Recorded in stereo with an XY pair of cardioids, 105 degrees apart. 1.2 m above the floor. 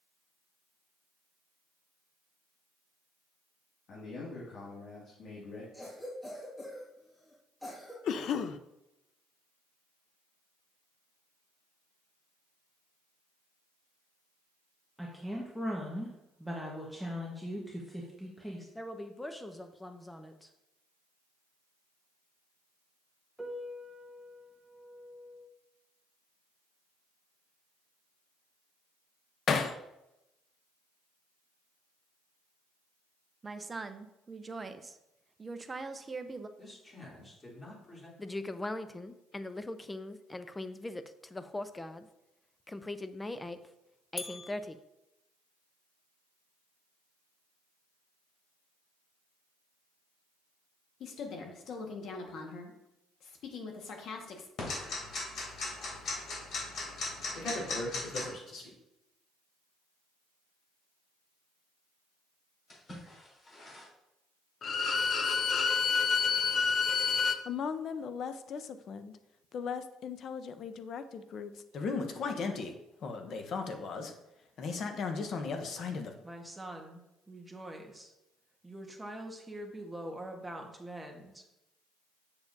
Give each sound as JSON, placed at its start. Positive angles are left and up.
{"t": 3.9, "sound": "a man speaking", "azimuth_deg": 60, "distance_m": 2.0}
{"t": 5.7, "sound": "a cough", "azimuth_deg": 10, "distance_m": 1.5}
{"t": 8.1, "sound": "a cough", "azimuth_deg": 60, "distance_m": 0.6}
{"t": 15.0, "sound": "a woman speaking", "azimuth_deg": 0, "distance_m": 1.3}
{"t": 18.8, "sound": "a woman speaking", "azimuth_deg": 10, "distance_m": 0.6}
{"t": 23.4, "sound": "a piano", "azimuth_deg": -10, "distance_m": 0.9}
{"t": 29.5, "sound": "hammering", "azimuth_deg": 50, "distance_m": 0.6}
{"t": 33.4, "sound": "a woman speaking", "azimuth_deg": -25, "distance_m": 0.6}
{"t": 36.6, "sound": "a man speaking", "azimuth_deg": 25, "distance_m": 3.0}
{"t": 38.2, "sound": "a woman speaking", "azimuth_deg": 15, "distance_m": 0.5}
{"t": 44.2, "sound": "a bell", "azimuth_deg": 20, "distance_m": 0.6}
{"t": 51.0, "sound": "a woman speaking", "azimuth_deg": 65, "distance_m": 1.5}
{"t": 54.6, "sound": "ticking", "azimuth_deg": 60, "distance_m": 2.5}
{"t": 57.4, "sound": "a man speaking", "azimuth_deg": 60, "distance_m": 4.0}
{"t": 62.7, "sound": "a splash", "azimuth_deg": 35, "distance_m": 3.5}
{"t": 64.6, "sound": "a violin", "azimuth_deg": 50, "distance_m": 0.6}
{"t": 67.5, "sound": "a woman speaking", "azimuth_deg": 55, "distance_m": 0.6}
{"t": 71.7, "sound": "a man speaking", "azimuth_deg": 55, "distance_m": 1.0}
{"t": 76.2, "sound": "a woman speaking", "azimuth_deg": -10, "distance_m": 1.3}